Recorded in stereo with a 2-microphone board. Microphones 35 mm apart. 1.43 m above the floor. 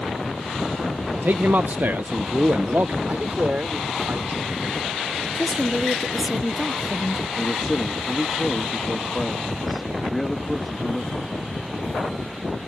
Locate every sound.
1.2 s a man speaking: 75° right (ahead or behind)
3.1 s a man speaking: 55° right (ahead or behind)
5.3 s a woman speaking: 10° right (ahead or behind)
7.4 s a man speaking: 5° left (ahead or behind)